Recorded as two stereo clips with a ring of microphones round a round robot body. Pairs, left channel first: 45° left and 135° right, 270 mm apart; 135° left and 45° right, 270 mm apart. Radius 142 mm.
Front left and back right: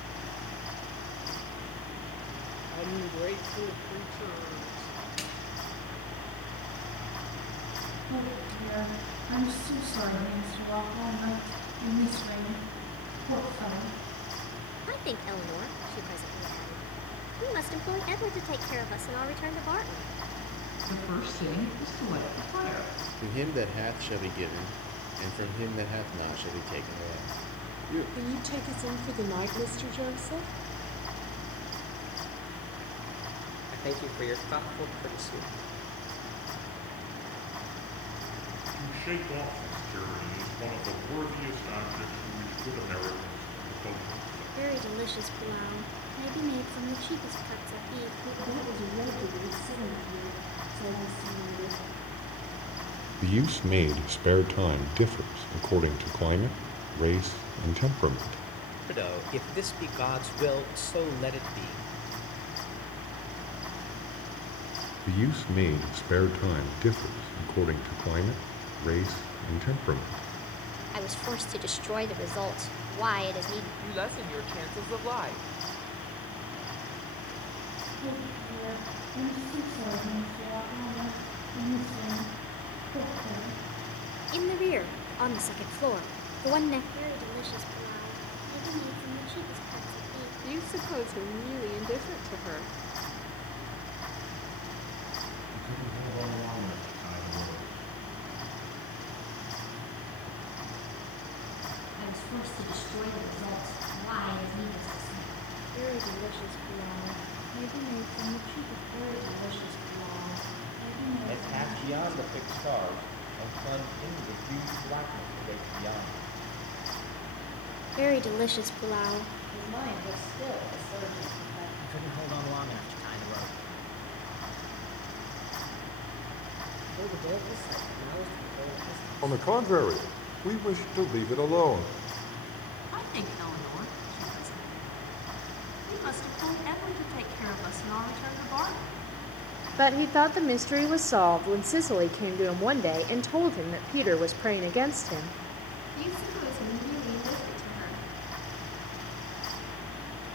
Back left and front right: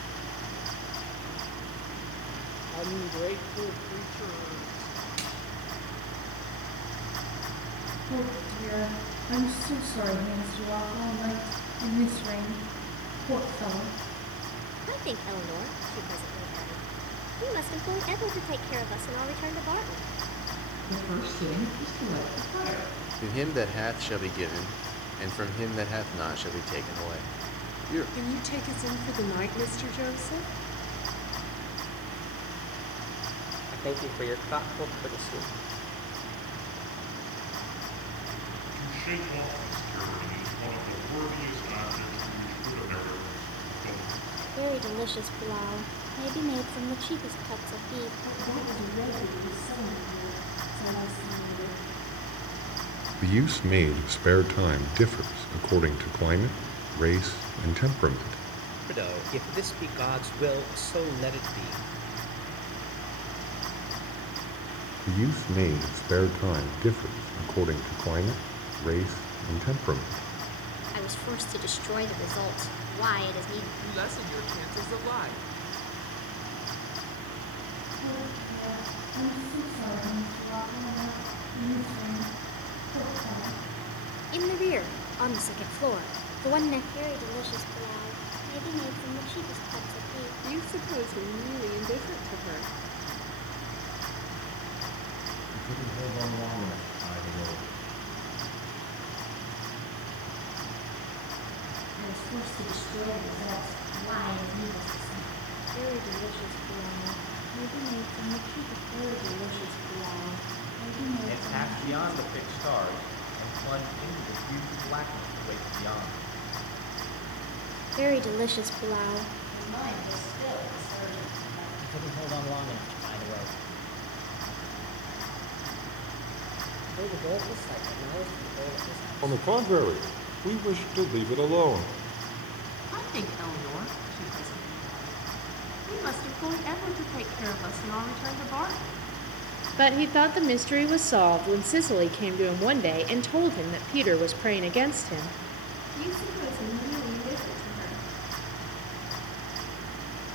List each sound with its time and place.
2.7 s a woman speaking: 55° left, 1.0 m; by 5.0 s 95° left, 2 m
5.2 s a snare drum: 45° right, 4.5 m
8.1 s a woman speaking: 105° right, 7 m
14.9 s a woman speaking: 5° left, 1.1 m
20.9 s a woman speaking: 10° left, 4 m
23.2 s a man speaking: 135° right, 1.5 m
28.1 s a woman speaking: 165° left, 1.7 m
33.7 s a man speaking: 55° left, 1.7 m
38.8 s a man speaking: 55° right, 8 m
44.6 s a woman speaking: 110° right, 1.3 m
48.2 s a woman speaking: 165° left, 6.5 m
53.2 s a man speaking: 80° right, 1.1 m
58.9 s a man speaking: 5° right, 1.3 m
65.1 s a man speaking: 30° left, 1.4 m
70.9 s a woman speaking: 135° left, 1.7 m
73.8 s a woman speaking: 50° right, 1.8 m
78.0 s a woman speaking: 65° right, 7 m
84.3 s a woman speaking: 90° left, 1.2 m
87.0 s a woman speaking: 165° right, 1.9 m
90.4 s a woman speaking: 40° right, 1.4 m
95.5 s a man speaking: 150° right, 7 m
102.0 s a woman speaking: 5° left, 4.5 m
105.8 s a woman speaking: 90° left, 1.5 m
108.9 s a woman speaking: 125° right, 9.5 m
111.2 s a man speaking: 165° left, 2.5 m
118.0 s a woman speaking: straight ahead, 1.5 m
119.5 s a woman speaking: 50° right, 8 m
121.8 s a man speaking: 75° left, 2 m
127.0 s a man speaking: 95° right, 1.7 m
129.2 s a man speaking: 15° right, 1.5 m
132.9 s a woman speaking: 50° left, 4 m
139.8 s a woman speaking: 65° right, 0.9 m
145.9 s a woman speaking: 10° left, 5.5 m